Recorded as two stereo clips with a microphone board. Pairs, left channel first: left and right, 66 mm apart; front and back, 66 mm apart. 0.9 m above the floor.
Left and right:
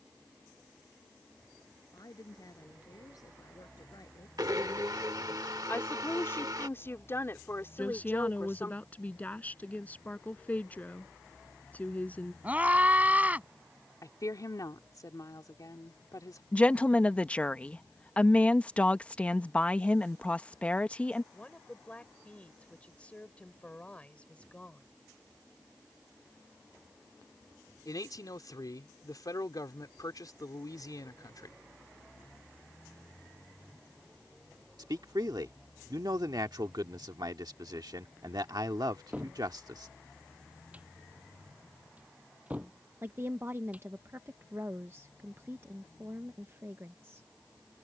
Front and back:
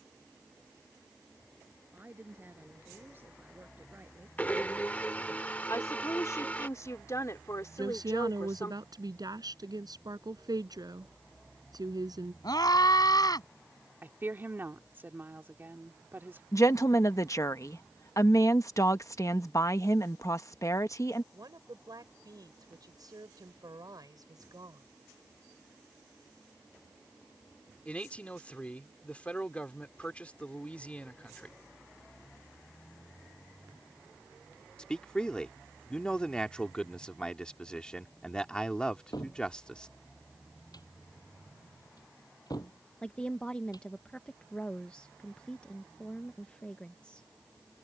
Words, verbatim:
I didn't have elevators if I worked it rightly. I suppose she thinks you've done it for a silly Josiana joke or was some... about to be dashed against Barkilphedro. To his in ah! I fear him not, said Miles again, but his... Gentlemen of the jury, a man's dog stands by him in prosperity and... One of the black beads which had served him for eyes was gone. In eighteen oh three, the federal government purchased the Louisiana country. Speak freely. You know the natural goodness of my disposition, and that I love to do justice. Like the embodiment of a perfect rose, complete in form and fragrance.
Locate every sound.
1.9 s a woman speaking: 120° left
4.4 s a blender: 70° right
5.7 s a woman speaking: 35° left
7.8 s a woman speaking: 160° left
12.4 s a scream: 20° right
14.0 s a woman speaking: 120° left
16.5 s a woman speaking: 25° left
21.3 s a woman speaking: 160° left
27.9 s a man speaking: 70° left
34.8 s a man speaking: 80° right
38.9 s a cupboard door: 20° right
43.0 s a woman speaking: 65° right